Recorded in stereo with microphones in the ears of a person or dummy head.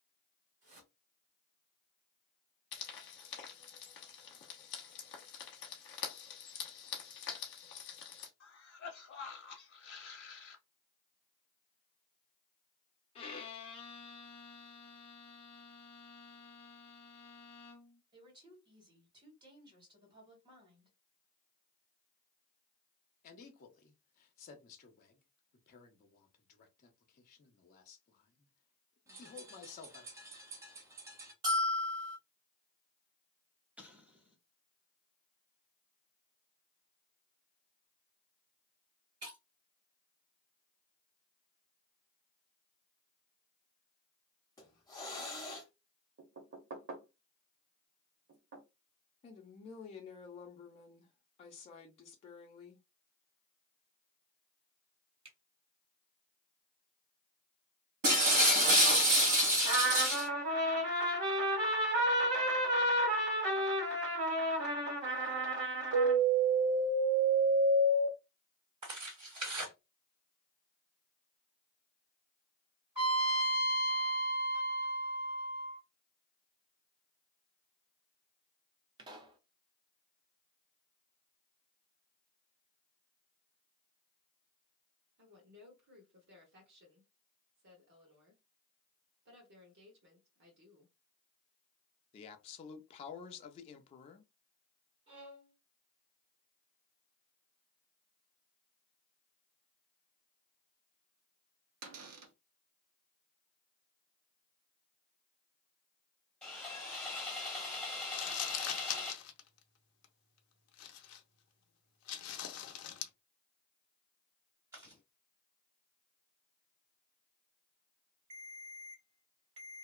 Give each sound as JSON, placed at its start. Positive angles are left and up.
{"t": 0.6, "sound": "a whoosh", "side_deg": -60, "distance_m": 1.7}
{"t": 2.7, "sound": "frying", "side_deg": 55, "distance_m": 1.2}
{"t": 8.4, "sound": "a cough", "side_deg": 65, "distance_m": 0.7}
{"t": 13.2, "sound": "a violin", "side_deg": 40, "distance_m": 0.7}
{"t": 18.1, "sound": "a woman speaking", "side_deg": -25, "distance_m": 1.8}
{"t": 23.2, "sound": "a man speaking", "side_deg": 50, "distance_m": 1.0}
{"t": 29.1, "sound": "a bird", "side_deg": -15, "distance_m": 0.6}
{"t": 31.4, "sound": "a bell", "side_deg": -25, "distance_m": 1.6}
{"t": 33.8, "sound": "an explosion", "side_deg": -5, "distance_m": 0.6}
{"t": 39.2, "sound": "breaking glass", "side_deg": -30, "distance_m": 1.2}
{"t": 44.6, "sound": "a hiss", "side_deg": 15, "distance_m": 0.6}
{"t": 46.2, "sound": "knocking", "side_deg": -60, "distance_m": 0.7}
{"t": 49.2, "sound": "a woman speaking", "side_deg": 25, "distance_m": 0.6}
{"t": 55.2, "sound": "a finger snap", "side_deg": -30, "distance_m": 1.9}
{"t": 58.0, "sound": "breaking glass", "side_deg": -50, "distance_m": 1.3}
{"t": 59.6, "sound": "a trumpet", "side_deg": -55, "distance_m": 1.2}
{"t": 65.9, "sound": "an alarm", "side_deg": -75, "distance_m": 0.6}
{"t": 68.8, "sound": "tearing paper", "side_deg": -30, "distance_m": 1.8}
{"t": 73.0, "sound": "a trumpet", "side_deg": -35, "distance_m": 2.0}
{"t": 79.0, "sound": "a pop", "side_deg": -25, "distance_m": 0.6}
{"t": 85.2, "sound": "a woman speaking", "side_deg": -55, "distance_m": 1.1}
{"t": 92.1, "sound": "a man speaking", "side_deg": 40, "distance_m": 0.5}
{"t": 95.1, "sound": "a violin", "side_deg": -35, "distance_m": 1.8}
{"t": 101.8, "sound": "a cupboard door", "side_deg": -85, "distance_m": 0.6}
{"t": 106.4, "sound": "sawing", "side_deg": 5, "distance_m": 1.3}
{"t": 108.1, "sound": "crumpling", "side_deg": 85, "distance_m": 0.6}
{"t": 114.7, "sound": "chewing", "side_deg": -20, "distance_m": 2.0}
{"t": 118.3, "sound": "a ringtone", "side_deg": -30, "distance_m": 1.8}